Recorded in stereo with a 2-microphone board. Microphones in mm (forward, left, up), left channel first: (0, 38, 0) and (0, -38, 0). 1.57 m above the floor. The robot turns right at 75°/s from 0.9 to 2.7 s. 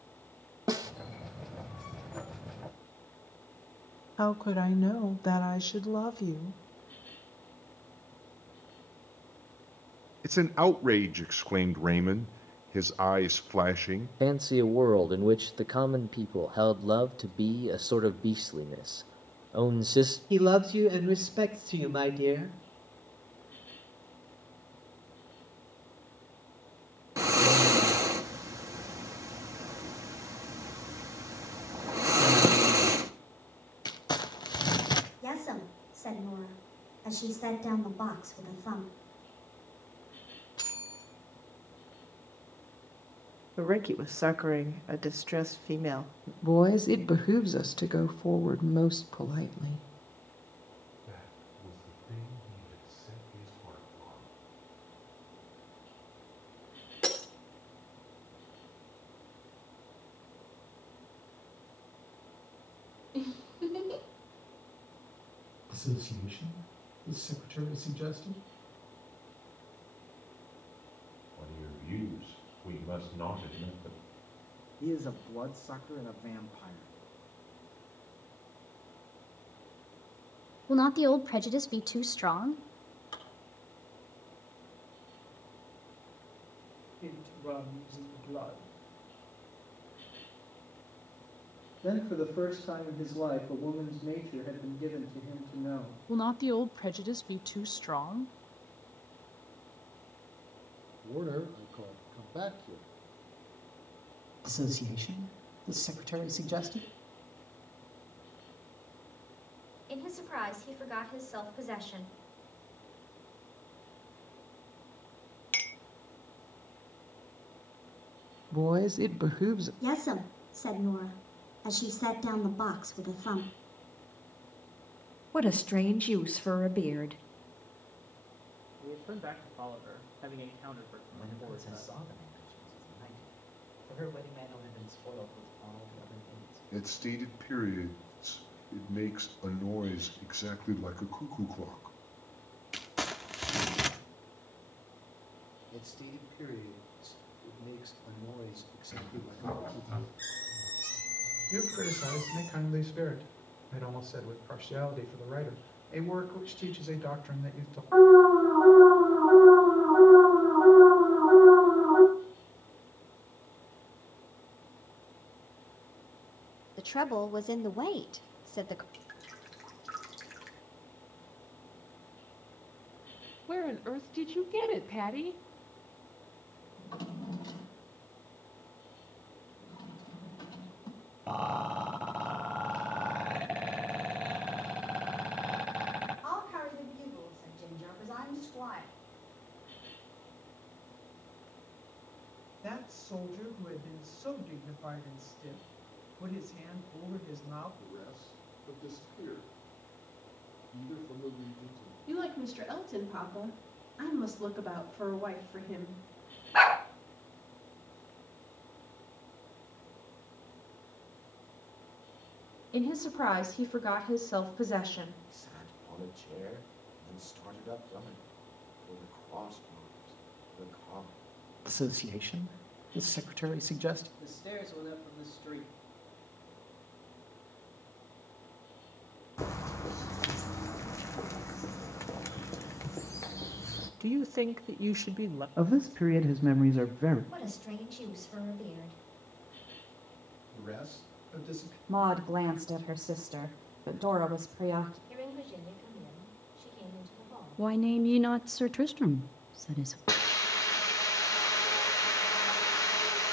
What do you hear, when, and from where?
0.7 s a snare drum: 55° right (ahead or behind), 1.4 m
4.2 s a woman speaking: 65° left (ahead or behind), 1.0 m
10.2 s a man speaking: 40° right (ahead or behind), 0.7 m
14.2 s a man speaking: 70° right (ahead or behind), 0.8 m
20.3 s a man speaking: 85° right, 1.8 m
27.2 s snoring: 45° right (ahead or behind), 1.3 m
33.9 s crumpling: 70° left (ahead or behind), 0.8 m
35.2 s a woman speaking: 40° left (ahead or behind), 7 m
40.6 s a bell: 65° left (ahead or behind), 4.5 m
43.6 s a woman speaking: 35° right (ahead or behind), 1.2 m
46.4 s a woman speaking: 80° left, 1.2 m
51.1 s a man speaking: 5° left (ahead or behind), 4 m
57.0 s breaking glass: 15° left (ahead or behind), 3 m
63.1 s a giggle: 5° right (ahead or behind), 8.5 m
65.7 s a man speaking: 15° right (ahead or behind), 8.5 m
71.4 s a man speaking: 35° left (ahead or behind), 5.5 m
74.8 s a man speaking: 55° left (ahead or behind), 2.0 m
80.7 s a woman speaking: 55° left (ahead or behind), 0.9 m
83.1 s dishes clattering: 75° left (ahead or behind), 3 m
87.0 s a woman speaking: 25° left (ahead or behind), 6.5 m
91.8 s a man speaking: 55° left (ahead or behind), 3.5 m
96.1 s a woman speaking: 65° left (ahead or behind), 0.7 m
101.0 s a man speaking: 85° right, 1.2 m
104.4 s a man speaking: 75° right (ahead or behind), 2.5 m
109.9 s a woman speaking: 5° left (ahead or behind), 5.5 m
115.5 s a clink: 25° left (ahead or behind), 0.6 m
118.5 s a woman speaking: 70° right (ahead or behind), 0.9 m
119.8 s a woman speaking: 55° left (ahead or behind), 3 m
125.3 s a woman speaking: 20° left (ahead or behind), 1.4 m
128.8 s a man speaking: 40° right (ahead or behind), 1.9 m
131.1 s a man speaking: 30° left (ahead or behind), 7 m
136.7 s a man speaking: 40° left (ahead or behind), 2.5 m
142.7 s crumpling: centre (ahead or behind), 1.1 m
145.7 s a man speaking: 75° left (ahead or behind), 4 m
148.9 s a squeak: 25° left (ahead or behind), 5 m
151.5 s a man speaking: 10° left (ahead or behind), 5.5 m
157.9 s an alarm: 10° left (ahead or behind), 8.5 m
166.8 s a woman speaking: 70° left (ahead or behind), 0.9 m
168.9 s dripping: 5° right (ahead or behind), 3.5 m
173.5 s a woman speaking: 15° left (ahead or behind), 1.0 m
176.8 s a drawer: 75° left (ahead or behind), 4 m
181.3 s a rattle: 15° right (ahead or behind), 9.5 m
186.2 s a woman speaking: 15° left (ahead or behind), 7 m
192.6 s a woman speaking: 5° left (ahead or behind), 8.5 m
197.8 s a man speaking: 65° left (ahead or behind), 3.5 m
202.1 s a woman speaking: centre (ahead or behind), 4 m
206.5 s a dog barking: centre (ahead or behind), 7 m
212.7 s a woman speaking: 65° left (ahead or behind), 2.5 m
215.2 s a man speaking: centre (ahead or behind), 5.5 m
221.7 s a man speaking: 30° right (ahead or behind), 1.4 m
224.2 s a man speaking: 60° left (ahead or behind), 3.5 m
229.4 s a bird: 40° left (ahead or behind), 1.2 m
234.0 s a woman speaking: 45° right (ahead or behind), 0.8 m
235.6 s a man speaking: 20° right (ahead or behind), 1.0 m
237.3 s a woman speaking: centre (ahead or behind), 7 m
240.5 s a man speaking: 15° left (ahead or behind), 10 m
241.9 s a woman speaking: 85° right, 1.4 m
245.1 s a woman speaking: 10° right (ahead or behind), 6.5 m
247.6 s a woman speaking: 5° left (ahead or behind), 0.6 m
250.1 s a hiss: 50° left (ahead or behind), 1.6 m